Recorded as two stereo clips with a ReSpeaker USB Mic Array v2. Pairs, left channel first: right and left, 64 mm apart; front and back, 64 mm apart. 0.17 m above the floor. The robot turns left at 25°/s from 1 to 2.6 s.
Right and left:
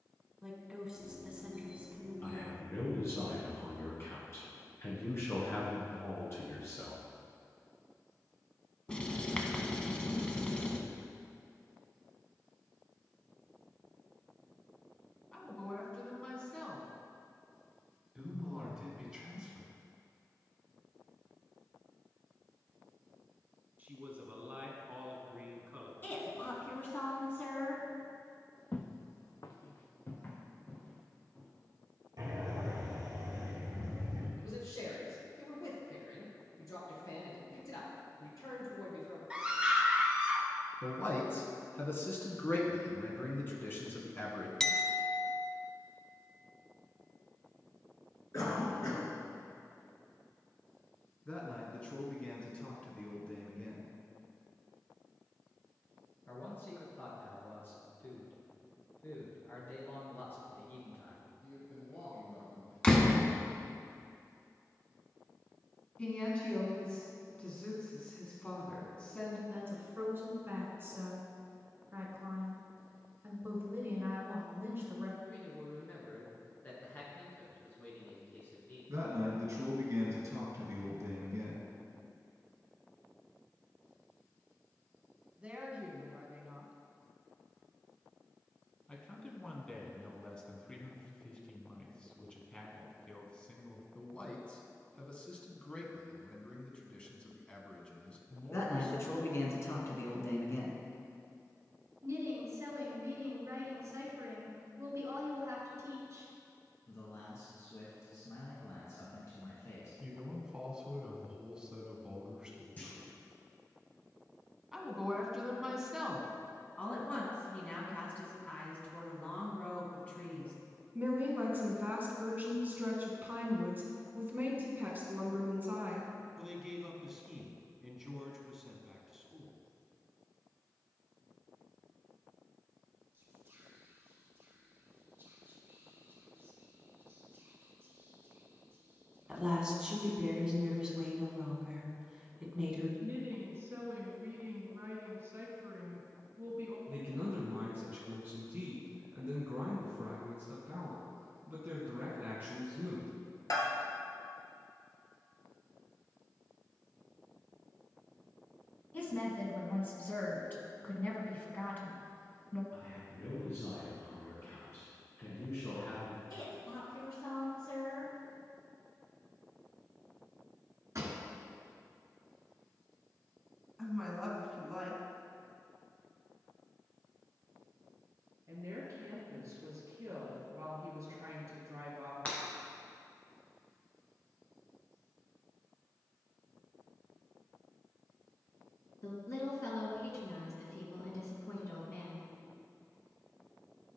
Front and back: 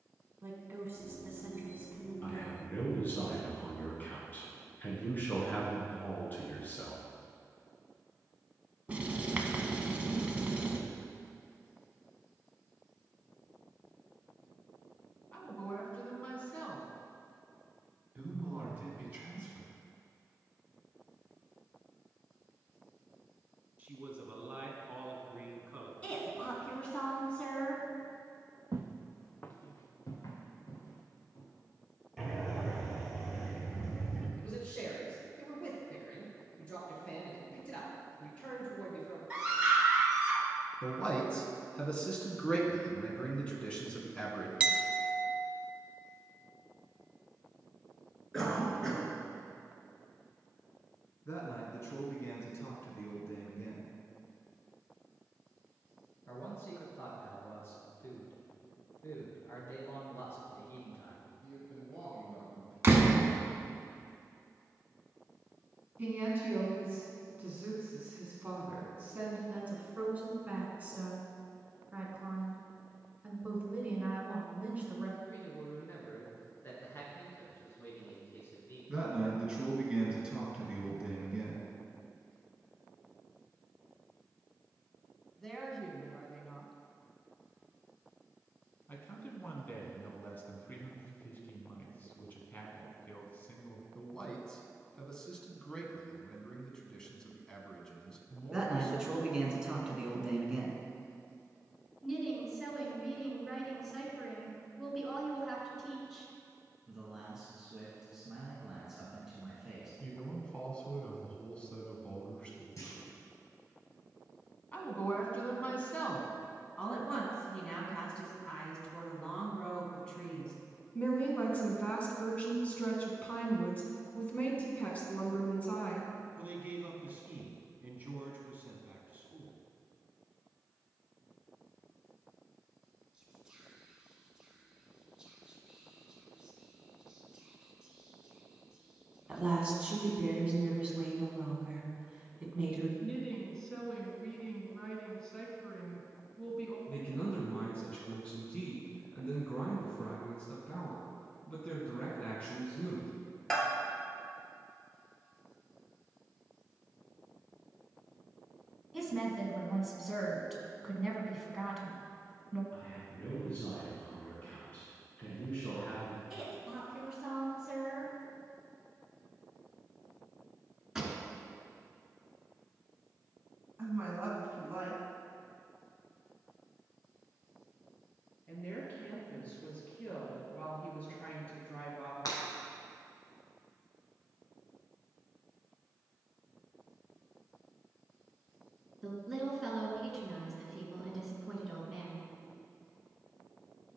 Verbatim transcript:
like ghosts the centuries can I have ignore. no design upon your account, and you shall have them all to yourself. I will go after them myself. To whom will our debt be transferred? She was of a light olive green color. It's a popular song, sir. It was at Sherry's. You were with Perry. You dropped your fan and he picked it up. When you turned toward me from The whites have assisted greatly in rendering the traditions of the Aboriginal. That night, the troll began to talk to the old dame again. Our one secret thought pad was food. Food, our day-long lust for the eating time. We have been walking about the north. King Antiochus to Zeuxis, his father, sent... That's a frozen fact, sir, cried Klein. And both Liddy and I want to lynch the rest. The reader will remember that the hackney coach was waiting in case of need. That night, the troll began to talk to the old dame again. They're human, are they not? I counted one day no less than three hundred fifty mice which a cat had killed single. The whites have assisted greatly in rendering the traditions of the Aborigines more. That night, the troll began to talk to the old dame again. Knitting, sewing, reading, writing, ciphering will be all you will have to teach. The last swift, smiling glance up into my face. A known falsehood of the whole set of vulgar stories. I will go after them myself. All at once, he now cast his eyes toward a long row of trees. Millie, like some vast virgin stretch of pine woods, was made to catch the lumberman's eye. So they gave up the scheme, and George was sent back to school. At last, she could bear his nervous way no longer. It made her. Knitting, sewing, reading, writing, ciphering will be all. They can undermine such books indeed, and then grind the fragments to powder, but their direct action is moot. His method, when once observed, could never be forgotten. No. I have no design upon your account, and you shall have them. It's a popular song, sir. Have my love if you like. And their campus was killed while he was trying to drive off. The little fellow patronized the feeble and disappointed old man.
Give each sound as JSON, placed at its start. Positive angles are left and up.
{"t": 0.4, "sound": "a woman speaking", "azimuth_deg": 160, "distance_m": 1.7}
{"t": 2.2, "sound": "a man speaking", "azimuth_deg": -45, "distance_m": 2.0}
{"t": 8.9, "sound": "writing", "azimuth_deg": -145, "distance_m": 0.8}
{"t": 15.3, "sound": "a woman speaking", "azimuth_deg": -35, "distance_m": 1.4}
{"t": 18.1, "sound": "a man speaking", "azimuth_deg": 155, "distance_m": 1.7}
{"t": 23.8, "sound": "a man speaking", "azimuth_deg": 135, "distance_m": 1.3}
{"t": 26.0, "sound": "a woman speaking", "azimuth_deg": -55, "distance_m": 1.4}
{"t": 28.7, "sound": "footsteps", "azimuth_deg": -155, "distance_m": 0.8}
{"t": 32.2, "sound": "breathing", "azimuth_deg": 85, "distance_m": 2.0}
{"t": 34.4, "sound": "a man speaking", "azimuth_deg": -70, "distance_m": 2.5}
{"t": 39.3, "sound": "a scream", "azimuth_deg": 135, "distance_m": 1.2}
{"t": 40.8, "sound": "a man speaking", "azimuth_deg": -65, "distance_m": 1.4}
{"t": 44.6, "sound": "a clink", "azimuth_deg": -155, "distance_m": 0.6}
{"t": 48.3, "sound": "a cough", "azimuth_deg": -80, "distance_m": 2.5}
{"t": 51.2, "sound": "a man speaking", "azimuth_deg": -25, "distance_m": 1.6}
{"t": 56.3, "sound": "a man speaking", "azimuth_deg": -40, "distance_m": 2.0}
{"t": 61.4, "sound": "a man speaking", "azimuth_deg": -75, "distance_m": 2.5}
{"t": 62.8, "sound": "a door slam", "azimuth_deg": -155, "distance_m": 1.2}
{"t": 66.0, "sound": "a woman speaking", "azimuth_deg": -150, "distance_m": 1.4}
{"t": 69.5, "sound": "a woman speaking", "azimuth_deg": 125, "distance_m": 1.5}
{"t": 75.2, "sound": "a man speaking", "azimuth_deg": -40, "distance_m": 2.0}
{"t": 78.9, "sound": "a man speaking", "azimuth_deg": 105, "distance_m": 2.0}
{"t": 85.4, "sound": "a woman speaking", "azimuth_deg": 75, "distance_m": 1.0}
{"t": 88.9, "sound": "a man speaking", "azimuth_deg": -30, "distance_m": 1.2}
{"t": 94.0, "sound": "a man speaking", "azimuth_deg": -55, "distance_m": 1.0}
{"t": 98.5, "sound": "a man speaking", "azimuth_deg": -105, "distance_m": 1.4}
{"t": 102.0, "sound": "a woman speaking", "azimuth_deg": 85, "distance_m": 2.0}
{"t": 106.9, "sound": "a man speaking", "azimuth_deg": -100, "distance_m": 1.6}
{"t": 110.0, "sound": "a man speaking", "azimuth_deg": 30, "distance_m": 1.2}
{"t": 112.8, "sound": "a clunk", "azimuth_deg": -25, "distance_m": 2.5}
{"t": 114.7, "sound": "a woman speaking", "azimuth_deg": 10, "distance_m": 1.1}
{"t": 116.8, "sound": "a woman speaking", "azimuth_deg": -60, "distance_m": 1.8}
{"t": 121.0, "sound": "a woman speaking", "azimuth_deg": 50, "distance_m": 1.3}
{"t": 126.4, "sound": "a man speaking", "azimuth_deg": 165, "distance_m": 1.1}
{"t": 133.1, "sound": "whispering", "azimuth_deg": 110, "distance_m": 1.5}
{"t": 139.3, "sound": "a woman speaking", "azimuth_deg": 145, "distance_m": 1.5}
{"t": 143.0, "sound": "a woman speaking", "azimuth_deg": 75, "distance_m": 1.6}
{"t": 146.9, "sound": "a man speaking", "azimuth_deg": 55, "distance_m": 1.5}
{"t": 153.5, "sound": "a bell", "azimuth_deg": -80, "distance_m": 1.5}
{"t": 158.9, "sound": "a woman speaking", "azimuth_deg": -95, "distance_m": 1.3}
{"t": 162.7, "sound": "a man speaking", "azimuth_deg": -60, "distance_m": 2.0}
{"t": 166.3, "sound": "a woman speaking", "azimuth_deg": -100, "distance_m": 2.5}
{"t": 170.9, "sound": "a pop", "azimuth_deg": 95, "distance_m": 1.4}
{"t": 173.8, "sound": "a woman speaking", "azimuth_deg": 180, "distance_m": 1.8}
{"t": 178.5, "sound": "a woman speaking", "azimuth_deg": 60, "distance_m": 2.5}
{"t": 182.2, "sound": "breaking glass", "azimuth_deg": -20, "distance_m": 2.5}
{"t": 189.0, "sound": "a woman speaking", "azimuth_deg": -95, "distance_m": 2.0}